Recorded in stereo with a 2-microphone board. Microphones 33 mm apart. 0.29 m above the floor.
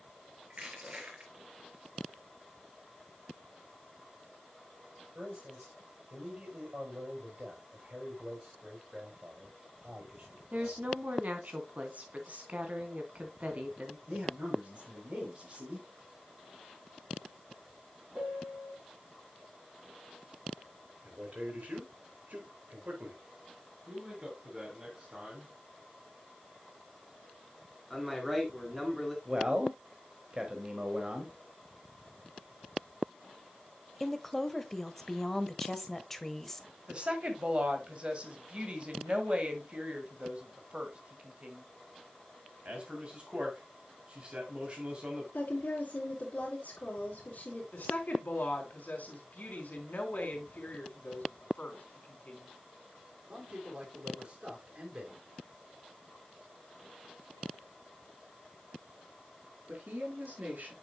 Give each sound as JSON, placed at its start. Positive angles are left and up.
{"t": 0.5, "sound": "crushing", "side_deg": -40, "distance_m": 3.0}
{"t": 5.2, "sound": "a man speaking", "side_deg": -45, "distance_m": 6.5}
{"t": 10.5, "sound": "a woman speaking", "side_deg": -55, "distance_m": 2.5}
{"t": 14.1, "sound": "a man speaking", "side_deg": -50, "distance_m": 5.0}
{"t": 18.1, "sound": "a piano", "side_deg": -50, "distance_m": 3.0}
{"t": 21.0, "sound": "a man speaking", "side_deg": -55, "distance_m": 4.5}
{"t": 23.9, "sound": "a man speaking", "side_deg": -25, "distance_m": 3.0}
{"t": 27.9, "sound": "a man speaking", "side_deg": -5, "distance_m": 4.0}
{"t": 29.2, "sound": "a man speaking", "side_deg": -30, "distance_m": 1.5}
{"t": 34.0, "sound": "a woman speaking", "side_deg": 5, "distance_m": 0.9}
{"t": 36.9, "sound": "a woman speaking", "side_deg": -40, "distance_m": 1.7}
{"t": 42.6, "sound": "a man speaking", "side_deg": -35, "distance_m": 2.0}
{"t": 45.3, "sound": "a woman speaking", "side_deg": 65, "distance_m": 3.0}
{"t": 47.7, "sound": "a woman speaking", "side_deg": 60, "distance_m": 3.0}
{"t": 53.3, "sound": "a man speaking", "side_deg": -35, "distance_m": 5.0}
{"t": 59.7, "sound": "a woman speaking", "side_deg": -60, "distance_m": 4.5}